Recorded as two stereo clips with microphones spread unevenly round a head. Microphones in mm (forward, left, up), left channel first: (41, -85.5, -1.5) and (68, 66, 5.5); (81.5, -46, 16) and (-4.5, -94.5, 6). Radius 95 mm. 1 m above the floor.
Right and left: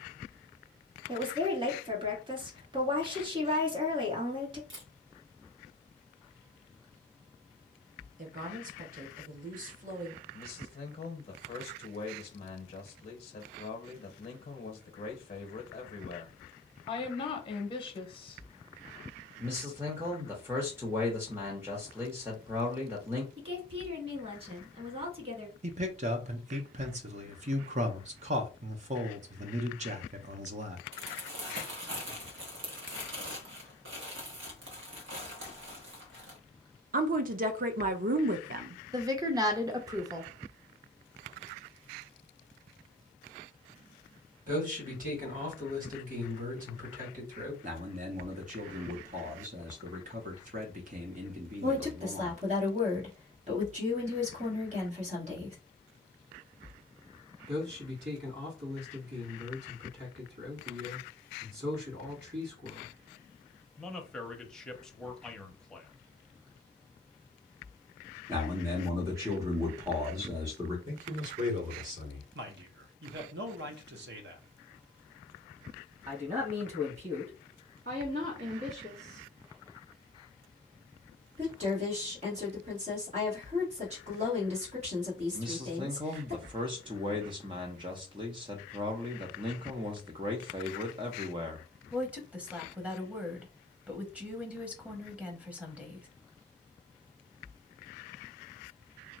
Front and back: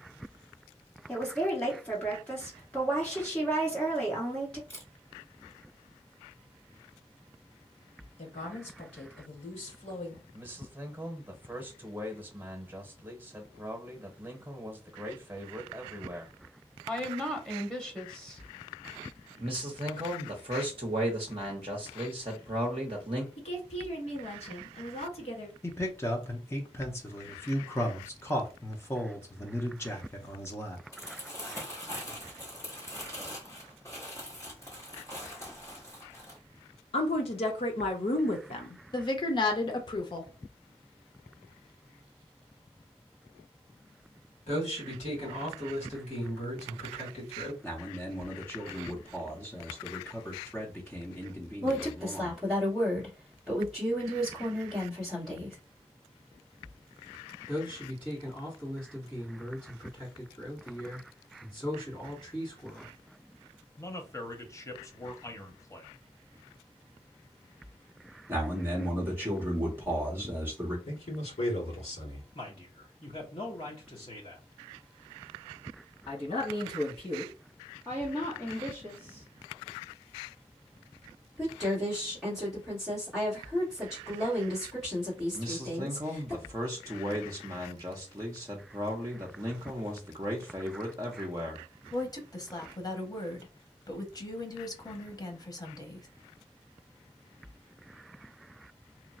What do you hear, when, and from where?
1.1 s a woman speaking: 110° left, 0.7 m
4.7 s a camera shutter: 110° left, 1.1 m
8.2 s a woman speaking: 50° left, 1.2 m
10.3 s a man speaking: 105° right, 0.8 m
16.9 s a woman speaking: 70° right, 0.7 m
19.4 s a man speaking: 160° left, 0.8 m
23.4 s a woman speaking: 25° left, 1.2 m
25.6 s a man speaking: 95° left, 0.5 m
30.9 s crumpling: 105° left, 0.7 m
36.9 s a woman speaking: 55° left, 0.5 m
38.9 s a woman speaking: 25° left, 0.5 m
44.5 s a man speaking: 45° left, 1.8 m
47.6 s a man speaking: 115° left, 0.7 m
51.6 s a woman speaking: 125° left, 1.2 m
57.5 s a man speaking: 95° left, 1.9 m
63.8 s a man speaking: 20° right, 0.7 m
68.3 s a man speaking: 150° left, 0.8 m
70.9 s a man speaking: 35° left, 1.8 m
72.3 s a man speaking: 85° left, 0.7 m
76.1 s a man speaking: 40° left, 1.5 m
77.8 s a woman speaking: 120° left, 1.0 m
81.4 s a woman speaking: 125° left, 1.2 m
85.3 s a man speaking: 145° left, 0.5 m
91.9 s a woman speaking: straight ahead, 0.8 m